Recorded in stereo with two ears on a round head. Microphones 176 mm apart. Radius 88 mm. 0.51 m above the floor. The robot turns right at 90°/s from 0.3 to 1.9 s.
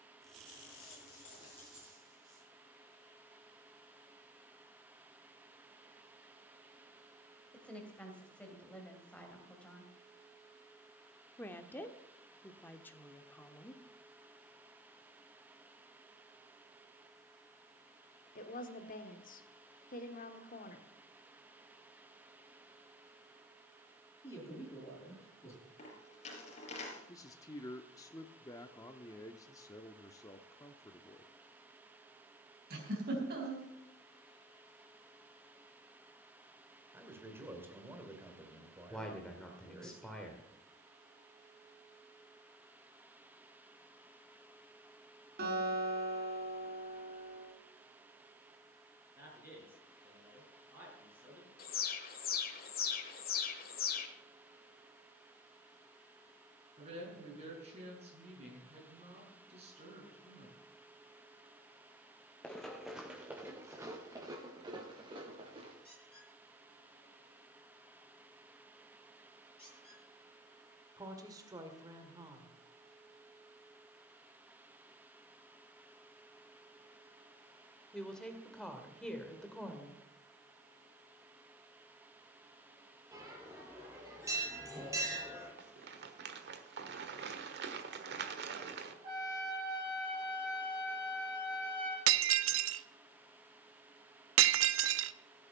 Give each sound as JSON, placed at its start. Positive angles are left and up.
{"t": 0.7, "sound": "a rattle", "azimuth_deg": 90, "distance_m": 9.0}
{"t": 7.5, "sound": "a woman speaking", "side_deg": 5, "distance_m": 2.5}
{"t": 11.4, "sound": "a woman speaking", "side_deg": 10, "distance_m": 0.9}
{"t": 18.4, "sound": "a woman speaking", "side_deg": 45, "distance_m": 1.4}
{"t": 24.2, "sound": "a man speaking", "side_deg": 15, "distance_m": 8.0}
{"t": 25.8, "sound": "a dropped coin", "side_deg": 35, "distance_m": 3.5}
{"t": 27.1, "sound": "a man speaking", "side_deg": 15, "distance_m": 0.7}
{"t": 32.7, "sound": "a giggle", "side_deg": -50, "distance_m": 4.5}
{"t": 36.9, "sound": "a man speaking", "side_deg": -10, "distance_m": 2.5}
{"t": 38.9, "sound": "a man speaking", "side_deg": 5, "distance_m": 1.7}
{"t": 45.4, "sound": "a guitar", "side_deg": -50, "distance_m": 6.0}
{"t": 49.2, "sound": "a man speaking", "side_deg": -10, "distance_m": 6.5}
{"t": 51.6, "sound": "an alarm", "side_deg": 50, "distance_m": 1.5}
{"t": 56.8, "sound": "a woman speaking", "side_deg": -35, "distance_m": 6.0}
{"t": 62.4, "sound": "running footsteps", "side_deg": 5, "distance_m": 1.7}
{"t": 65.8, "sound": "a squeak", "side_deg": 5, "distance_m": 8.5}
{"t": 71.0, "sound": "a woman speaking", "side_deg": -20, "distance_m": 1.9}
{"t": 77.9, "sound": "a woman speaking", "side_deg": 5, "distance_m": 2.0}
{"t": 83.1, "sound": "a bell", "side_deg": -15, "distance_m": 6.5}
{"t": 85.6, "sound": "a rattle", "side_deg": -55, "distance_m": 1.4}
{"t": 89.0, "sound": "a trumpet", "side_deg": -25, "distance_m": 8.0}
{"t": 92.1, "sound": "breaking glass", "side_deg": -70, "distance_m": 0.6}